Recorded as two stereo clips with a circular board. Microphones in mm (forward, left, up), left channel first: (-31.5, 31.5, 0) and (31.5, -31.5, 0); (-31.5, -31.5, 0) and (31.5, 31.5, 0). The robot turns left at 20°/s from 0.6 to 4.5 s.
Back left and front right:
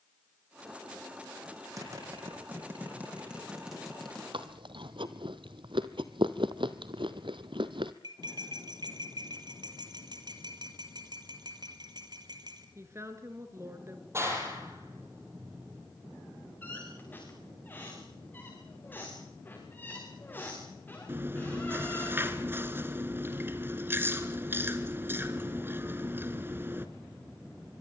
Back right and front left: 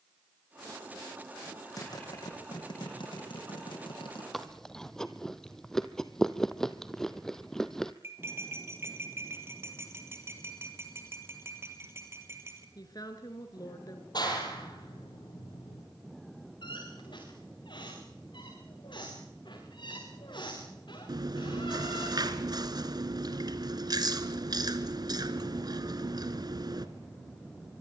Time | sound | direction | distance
1.4 | a zipper | 85° right | 9 m
4.3 | chewing | 45° right | 1.3 m
8.0 | cutlery clinking | 15° right | 4 m
12.8 | a woman speaking | 100° right | 3.5 m
14.1 | a clap | 100° right | 7 m
16.6 | a squeak | 155° right | 7.5 m
21.1 | chewing | 15° left | 1.8 m